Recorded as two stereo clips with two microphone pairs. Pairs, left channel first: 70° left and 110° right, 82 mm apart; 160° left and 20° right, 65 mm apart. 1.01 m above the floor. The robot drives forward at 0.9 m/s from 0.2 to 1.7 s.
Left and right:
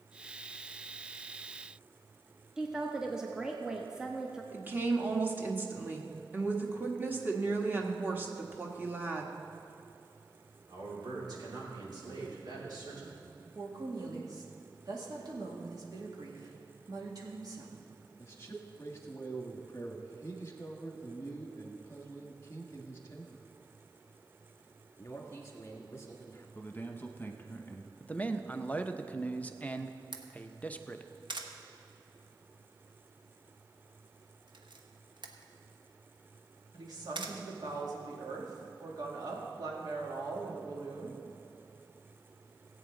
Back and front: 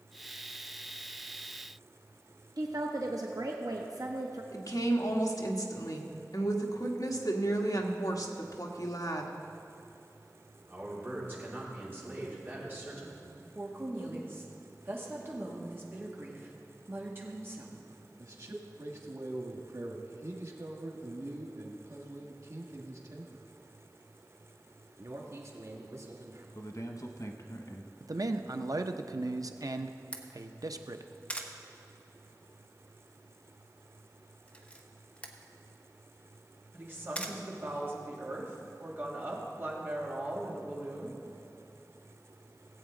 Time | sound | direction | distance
2.6 | a woman speaking | 30° right | 1.0 m
4.5 | a woman speaking | 175° right | 1.4 m
10.7 | a man speaking | 80° right | 3 m
13.6 | a woman speaking | 75° right | 2 m
18.2 | a man speaking | 10° left | 1.6 m
25.0 | a man speaking | 10° left | 2 m
26.6 | a man speaking | 130° left | 1.0 m
28.0 | a man speaking | 5° right | 0.6 m
30.1 | a camera shutter | 130° right | 1.0 m
36.7 | a woman speaking | 80° right | 2 m